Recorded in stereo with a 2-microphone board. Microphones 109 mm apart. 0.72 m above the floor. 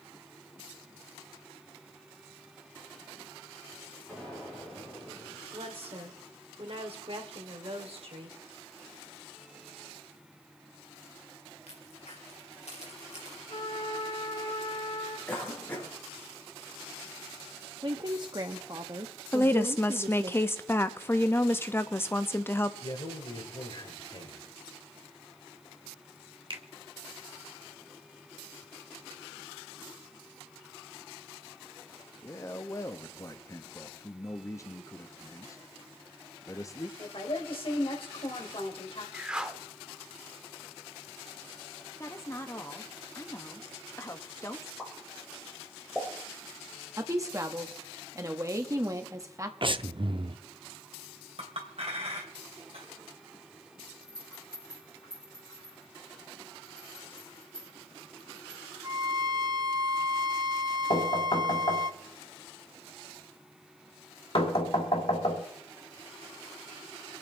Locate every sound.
4.1 s an explosion: 10° left (ahead or behind), 9.5 m
5.5 s a woman speaking: 60° right (ahead or behind), 2.5 m
11.7 s a crack: 75° left (ahead or behind), 3.5 m
13.5 s a trumpet: 55° left (ahead or behind), 3 m
15.3 s a cough: 15° left (ahead or behind), 6 m
17.8 s a woman speaking: 40° right (ahead or behind), 0.6 m
19.3 s a woman speaking: 20° left (ahead or behind), 0.7 m
22.8 s a man speaking: 50° left (ahead or behind), 3.5 m
26.5 s a finger snap: 50° right (ahead or behind), 1.6 m
32.2 s a man speaking: 30° left (ahead or behind), 0.8 m
37.0 s a woman speaking: 55° left (ahead or behind), 3 m
39.1 s a whoosh: 10° right (ahead or behind), 1.1 m
42.0 s a woman speaking: 25° left (ahead or behind), 1.0 m
44.8 s a pop: centre (ahead or behind), 3.5 m
47.0 s a woman speaking: 30° right (ahead or behind), 1.3 m
49.6 s breathing: 50° right (ahead or behind), 0.5 m
51.4 s a clink: 65° right (ahead or behind), 2.5 m
54.0 s a rattle: 35° left (ahead or behind), 8 m
58.8 s a violin: 40° right (ahead or behind), 0.8 m
60.9 s knocking: 60° left (ahead or behind), 1.9 m